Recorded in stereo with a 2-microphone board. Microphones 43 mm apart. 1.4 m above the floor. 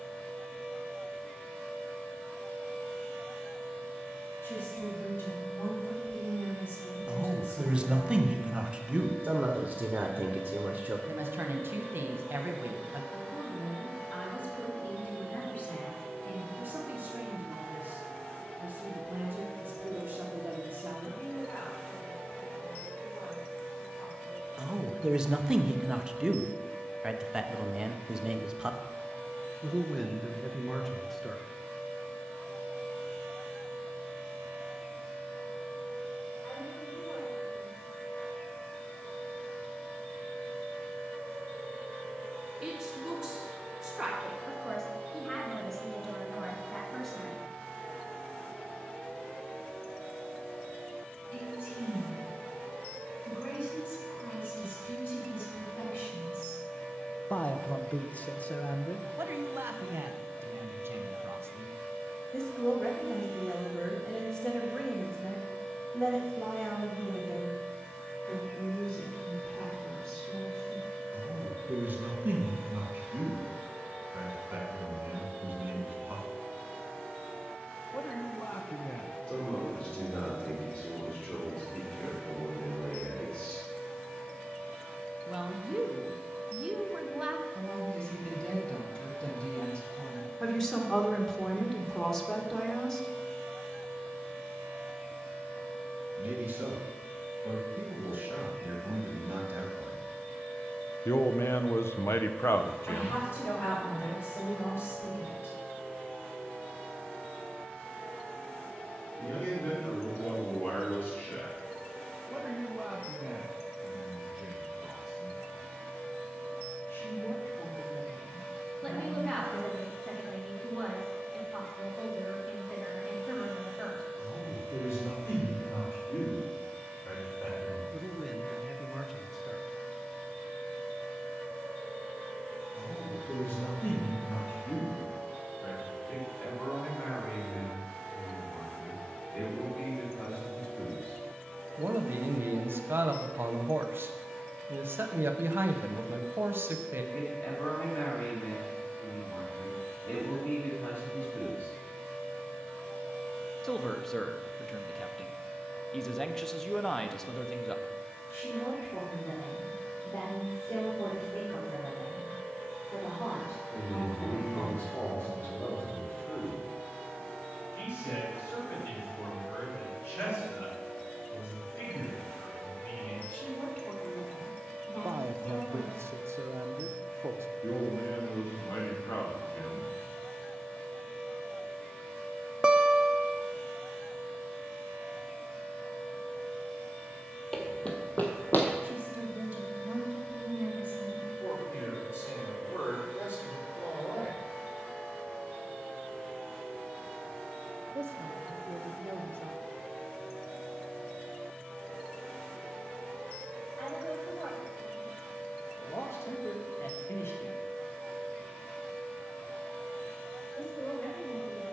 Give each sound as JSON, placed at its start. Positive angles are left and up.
{"t": 4.4, "sound": "a woman speaking", "side_deg": 60, "distance_m": 4.0}
{"t": 7.1, "sound": "a man speaking", "side_deg": -25, "distance_m": 1.1}
{"t": 9.2, "sound": "a man speaking", "side_deg": -30, "distance_m": 0.9}
{"t": 11.1, "sound": "a woman speaking", "side_deg": -55, "distance_m": 1.5}
{"t": 13.1, "sound": "a woman speaking", "side_deg": 45, "distance_m": 2.5}
{"t": 16.6, "sound": "a woman speaking", "side_deg": -45, "distance_m": 1.1}
{"t": 21.0, "sound": "a woman speaking", "side_deg": 60, "distance_m": 5.0}
{"t": 24.6, "sound": "a man speaking", "side_deg": -15, "distance_m": 0.9}
{"t": 29.6, "sound": "a man speaking", "side_deg": 5, "distance_m": 0.9}
{"t": 36.4, "sound": "a woman speaking", "side_deg": 55, "distance_m": 5.0}
{"t": 42.6, "sound": "a woman speaking", "side_deg": -10, "distance_m": 2.5}
{"t": 44.5, "sound": "a woman speaking", "side_deg": 10, "distance_m": 2.5}
{"t": 51.3, "sound": "a woman speaking", "side_deg": 50, "distance_m": 5.0}
{"t": 57.3, "sound": "a man speaking", "side_deg": 40, "distance_m": 0.8}
{"t": 59.2, "sound": "a man speaking", "side_deg": -70, "distance_m": 0.9}
{"t": 62.3, "sound": "a woman speaking", "side_deg": 20, "distance_m": 2.0}
{"t": 68.3, "sound": "a woman speaking", "side_deg": 15, "distance_m": 3.5}
{"t": 71.1, "sound": "a man speaking", "side_deg": -50, "distance_m": 2.0}
{"t": 77.9, "sound": "a man speaking", "side_deg": 50, "distance_m": 0.7}
{"t": 79.3, "sound": "a man speaking", "side_deg": 35, "distance_m": 4.0}
{"t": 85.3, "sound": "a woman speaking", "side_deg": -15, "distance_m": 1.2}
{"t": 87.5, "sound": "a woman speaking", "side_deg": 30, "distance_m": 2.0}
{"t": 90.4, "sound": "a woman speaking", "side_deg": 10, "distance_m": 1.5}
{"t": 96.2, "sound": "a man speaking", "side_deg": -45, "distance_m": 2.0}
{"t": 101.0, "sound": "a man speaking", "side_deg": 75, "distance_m": 0.7}
{"t": 102.9, "sound": "a woman speaking", "side_deg": 55, "distance_m": 5.0}
{"t": 109.2, "sound": "a man speaking", "side_deg": 50, "distance_m": 4.0}
{"t": 112.3, "sound": "a man speaking", "side_deg": -5, "distance_m": 1.1}
{"t": 116.9, "sound": "a woman speaking", "side_deg": 65, "distance_m": 2.5}
{"t": 118.8, "sound": "a woman speaking", "side_deg": 15, "distance_m": 3.0}
{"t": 124.2, "sound": "a man speaking", "side_deg": 75, "distance_m": 4.5}
{"t": 127.9, "sound": "a man speaking", "side_deg": 5, "distance_m": 0.9}
{"t": 132.7, "sound": "a man speaking", "side_deg": 55, "distance_m": 2.5}
{"t": 136.1, "sound": "a man speaking", "side_deg": 30, "distance_m": 3.5}
{"t": 141.8, "sound": "a man speaking", "side_deg": -60, "distance_m": 0.9}
{"t": 147.1, "sound": "a man speaking", "side_deg": 50, "distance_m": 3.0}
{"t": 153.6, "sound": "a man speaking", "side_deg": 10, "distance_m": 0.7}
{"t": 158.3, "sound": "a woman speaking", "side_deg": 75, "distance_m": 4.0}
{"t": 163.7, "sound": "a man speaking", "side_deg": 55, "distance_m": 3.5}
{"t": 167.7, "sound": "a man speaking", "side_deg": 65, "distance_m": 5.5}
{"t": 173.3, "sound": "a woman speaking", "side_deg": 40, "distance_m": 3.5}
{"t": 175.0, "sound": "a man speaking", "side_deg": -85, "distance_m": 0.6}
{"t": 177.6, "sound": "a man speaking", "side_deg": 80, "distance_m": 1.9}
{"t": 182.6, "sound": "a guitar", "side_deg": -20, "distance_m": 0.6}
{"t": 187.5, "sound": "running footsteps", "side_deg": 5, "distance_m": 1.5}
{"t": 188.8, "sound": "a woman speaking", "side_deg": -40, "distance_m": 2.5}
{"t": 191.4, "sound": "a man speaking", "side_deg": 65, "distance_m": 5.5}
{"t": 197.9, "sound": "a woman speaking", "side_deg": -65, "distance_m": 0.9}
{"t": 203.8, "sound": "a woman speaking", "side_deg": 25, "distance_m": 4.5}
{"t": 205.8, "sound": "a man speaking", "side_deg": 85, "distance_m": 1.7}
{"t": 210.6, "sound": "a woman speaking", "side_deg": 25, "distance_m": 4.0}